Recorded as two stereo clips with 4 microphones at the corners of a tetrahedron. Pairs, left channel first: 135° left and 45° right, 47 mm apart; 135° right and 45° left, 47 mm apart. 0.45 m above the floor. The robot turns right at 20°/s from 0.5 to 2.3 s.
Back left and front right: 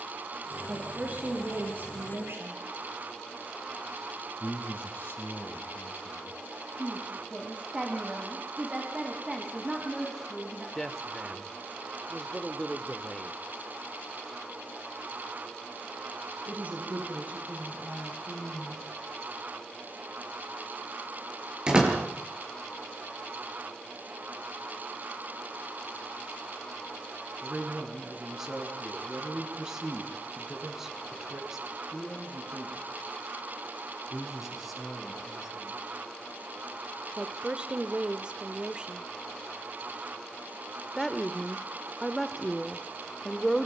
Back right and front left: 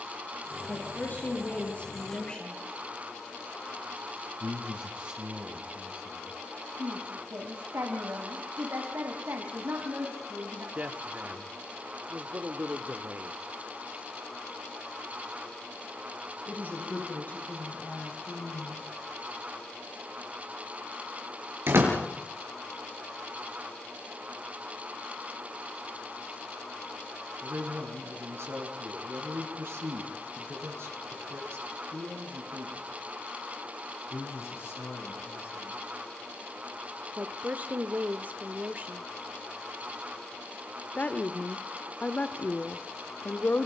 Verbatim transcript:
Like horseshoe waves in the ocean. Who was exploring Pluto? Hmm, okay, Sagmeron, his aesthetic sense was not noticeably developed. Death, then, was but a little delayed. It is a good way to gain all you need. Everyone within Starfield readily perceived the difference betwixt feeling and thinking. Whose was the snow in Asgard? Like bursting waves from the ocean. That evening, I left Ewell and rode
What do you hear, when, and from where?
0.7 s a woman speaking: 100° right, 9 m; by 2.6 s 70° right, 9 m
4.4 s a man speaking: 100° left, 4 m
6.8 s a woman speaking: 30° left, 3 m
10.8 s a woman speaking: 60° left, 1.2 m
16.5 s a woman speaking: 95° right, 7 m
21.7 s a door slam: 25° left, 5.5 m
27.4 s a man speaking: 35° left, 5 m
34.1 s a man speaking: 130° right, 4.5 m
37.2 s a woman speaking: 10° left, 1.0 m
41.0 s a woman speaking: 140° right, 1.2 m